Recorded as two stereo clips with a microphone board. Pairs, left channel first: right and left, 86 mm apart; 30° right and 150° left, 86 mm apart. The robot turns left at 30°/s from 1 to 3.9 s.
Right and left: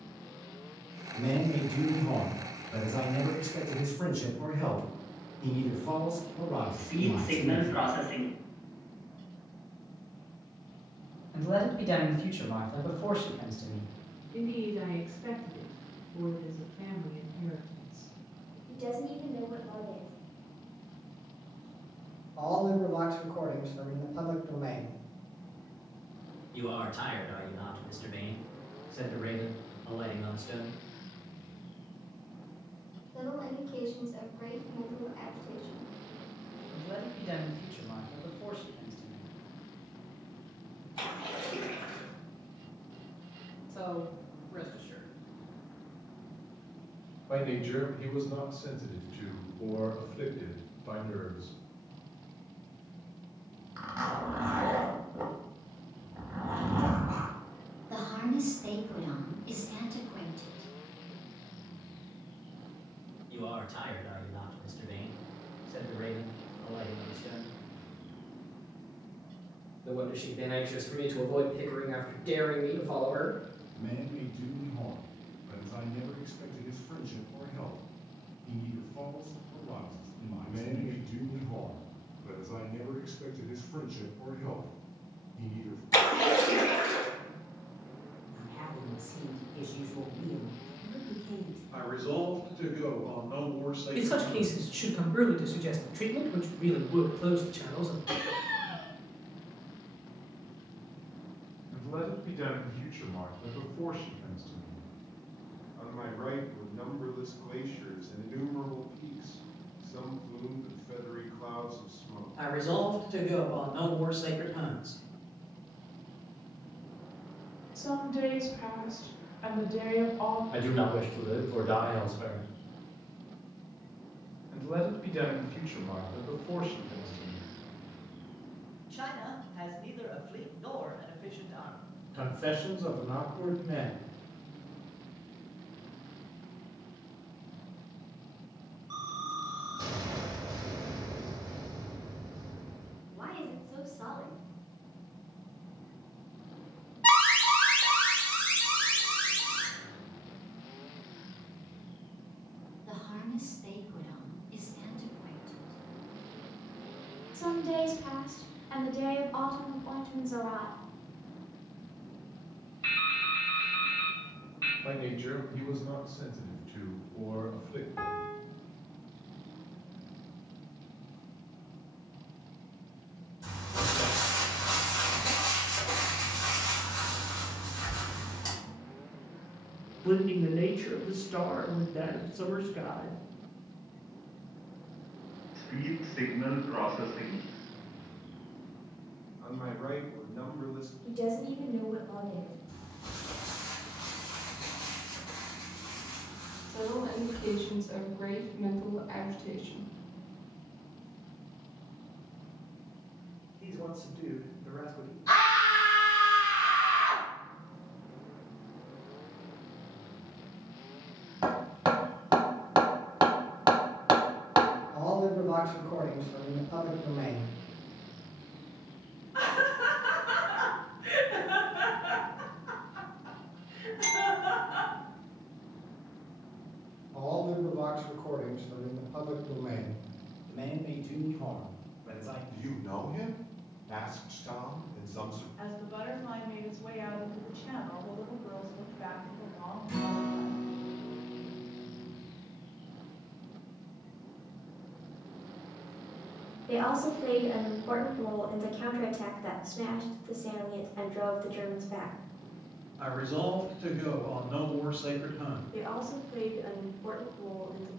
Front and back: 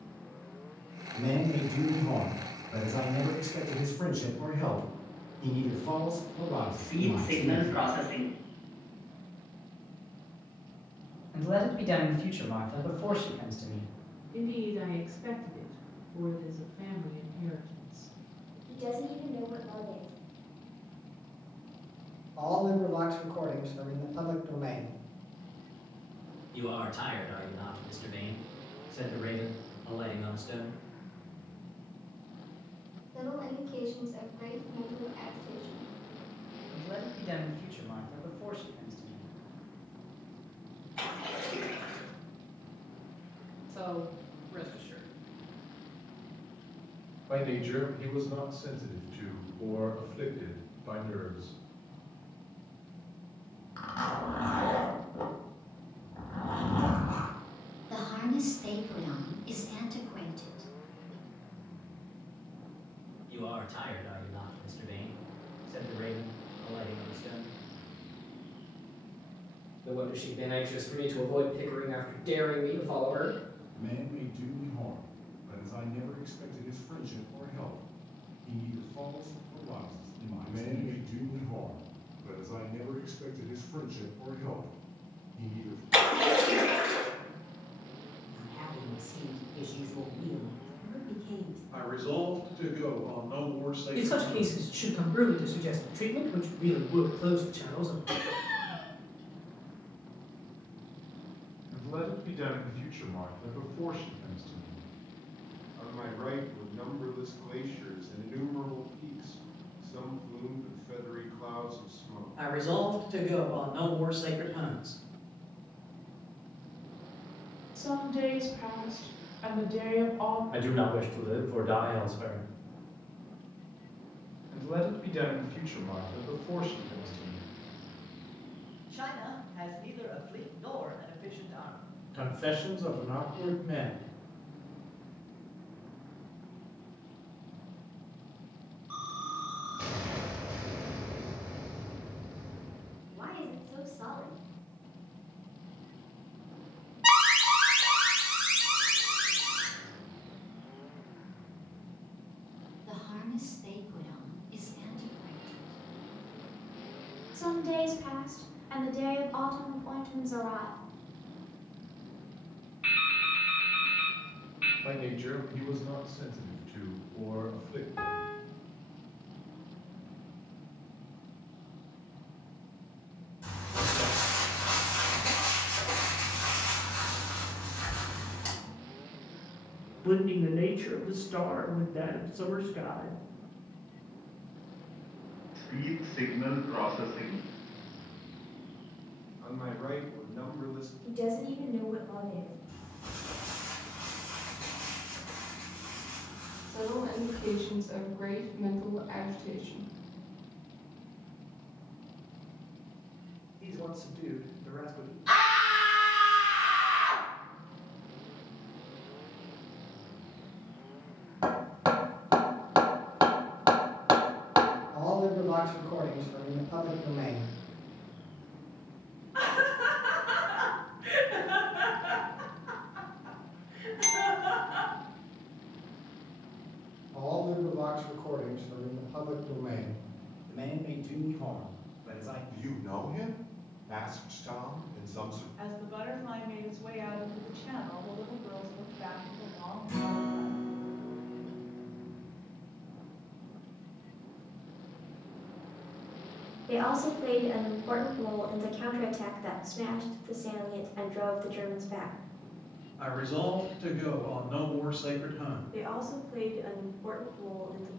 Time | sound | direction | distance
1.1 | a man speaking | 35° left | 1.1 m
6.8 | a man speaking | 40° right | 1.6 m
11.3 | a man speaking | 100° right | 2.0 m
14.3 | a woman speaking | 120° left | 1.0 m
18.7 | a woman speaking | 155° left | 1.2 m
22.4 | a man speaking | 105° right | 1.3 m
26.5 | a man speaking | 40° right | 0.9 m
33.1 | a woman speaking | 110° right | 1.3 m
36.7 | a man speaking | 75° right | 1.2 m
41.0 | a splash | 105° right | 0.9 m
43.7 | a man speaking | 115° right | 1.5 m
47.3 | a man speaking | 125° right | 1.1 m
53.8 | a zipper | 25° left | 0.7 m
57.9 | a woman speaking | 50° left | 0.8 m
63.3 | a man speaking | 90° right | 2.0 m
69.8 | a man speaking | 30° right | 1.2 m
73.7 | a man speaking | 145° right | 1.5 m
80.4 | a man speaking | straight behind | 1.1 m
85.9 | a splash | 130° right | 1.2 m
88.3 | a woman speaking | 100° left | 1.2 m
91.7 | a man speaking | 65° right | 1.3 m
94.0 | a man speaking | straight ahead | 0.9 m
98.1 | laughter | 85° right | 1.6 m
101.7 | a man speaking | 85° right | 0.8 m
105.8 | a man speaking | 130° right | 1.7 m
112.4 | a man speaking | 130° right | 1.6 m
117.8 | a woman speaking | 110° right | 1.9 m
120.5 | a man speaking | 145° right | 1.3 m
124.5 | a man speaking | 30° right | 1.1 m
128.9 | a man speaking | straight behind | 0.8 m
132.1 | a man speaking | 65° left | 0.8 m
138.9 | an explosion | 85° left | 0.6 m
143.1 | a woman speaking | 175° left | 0.9 m
147.0 | an alarm | 140° right | 0.6 m
152.9 | a woman speaking | 30° right | 1.0 m
157.3 | a woman speaking | 95° right | 1.8 m
162.8 | dripping | 135° right | 0.7 m
164.8 | a man speaking | 115° right | 1.3 m
168.0 | a piano | 65° right | 0.6 m
173.4 | crumpling | 95° right | 1.2 m
180.0 | a man speaking | 20° right | 0.7 m
185.6 | a man speaking | 5° right | 1.3 m
189.4 | a man speaking | 65° right | 1.2 m
191.0 | a woman speaking | 90° right | 1.7 m
192.7 | crumpling | 100° right | 1.2 m
196.7 | a woman speaking | 75° right | 1.8 m
203.6 | a man speaking | 45° left | 0.8 m
205.3 | a scream | 125° right | 1.7 m
211.4 | hammering | 125° left | 0.6 m
214.9 | a man speaking | 50° right | 1.5 m
219.3 | laughter | 90° right | 1.8 m
224.0 | a clink | 120° right | 1.4 m
227.1 | a man speaking | 115° left | 1.1 m
230.5 | a man speaking | 70° right | 1.2 m
232.5 | a man speaking | 135° right | 0.9 m
235.6 | a woman speaking | 140° right | 0.9 m
239.9 | a guitar | 15° right | 1.4 m
246.7 | a woman speaking | 115° right | 1.0 m
253.0 | a man speaking | 35° left | 0.9 m
255.7 | a woman speaking | 110° right | 0.9 m